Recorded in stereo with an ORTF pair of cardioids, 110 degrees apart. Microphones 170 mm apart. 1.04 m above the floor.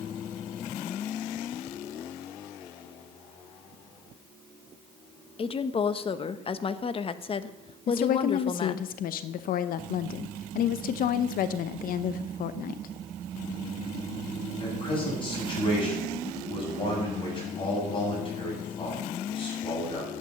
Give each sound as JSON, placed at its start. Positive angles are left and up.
{"t": 5.4, "sound": "a woman speaking", "azimuth_deg": 35, "distance_m": 0.9}
{"t": 7.9, "sound": "a woman speaking", "azimuth_deg": 60, "distance_m": 0.6}
{"t": 14.6, "sound": "a man speaking", "azimuth_deg": 30, "distance_m": 9.0}